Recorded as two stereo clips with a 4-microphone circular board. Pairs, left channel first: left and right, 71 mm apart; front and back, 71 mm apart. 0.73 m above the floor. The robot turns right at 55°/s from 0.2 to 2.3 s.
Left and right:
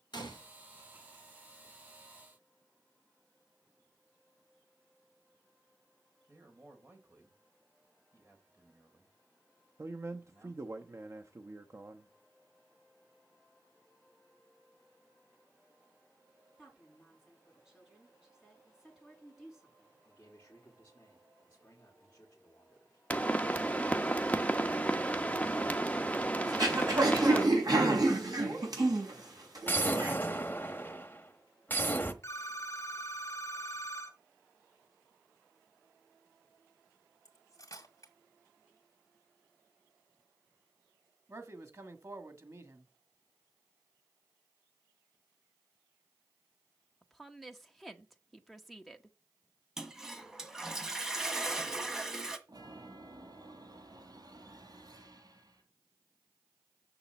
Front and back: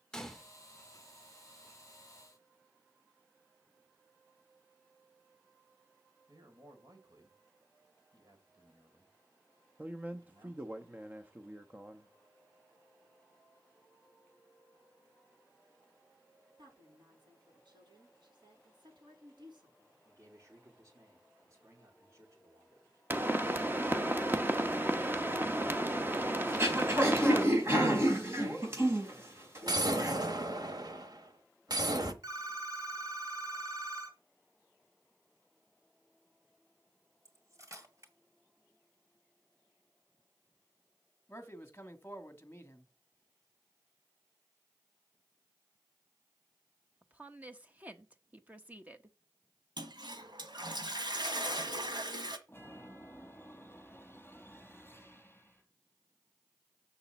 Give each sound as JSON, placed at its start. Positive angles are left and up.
{"t": 0.1, "sound": "a gunshot", "azimuth_deg": 80, "distance_m": 2.0}
{"t": 6.3, "sound": "a man speaking", "azimuth_deg": -145, "distance_m": 3.0}
{"t": 9.8, "sound": "a man speaking", "azimuth_deg": -125, "distance_m": 0.7}
{"t": 16.6, "sound": "a woman speaking", "azimuth_deg": -175, "distance_m": 6.0}
{"t": 20.1, "sound": "a man speaking", "azimuth_deg": 155, "distance_m": 2.5}
{"t": 23.1, "sound": "a pop", "azimuth_deg": 150, "distance_m": 1.1}
{"t": 26.5, "sound": "throat clearing", "azimuth_deg": -125, "distance_m": 5.0}
{"t": 29.7, "sound": "an explosion", "azimuth_deg": 155, "distance_m": 1.1}
{"t": 32.2, "sound": "a phone ringing", "azimuth_deg": 145, "distance_m": 3.0}
{"t": 37.2, "sound": "cutlery clinking", "azimuth_deg": 135, "distance_m": 2.0}
{"t": 41.3, "sound": "a man speaking", "azimuth_deg": -55, "distance_m": 1.6}
{"t": 47.0, "sound": "a woman speaking", "azimuth_deg": 180, "distance_m": 1.0}
{"t": 49.8, "sound": "a toilet flushing", "azimuth_deg": -175, "distance_m": 1.4}
{"t": 52.5, "sound": "a chime", "azimuth_deg": -60, "distance_m": 3.5}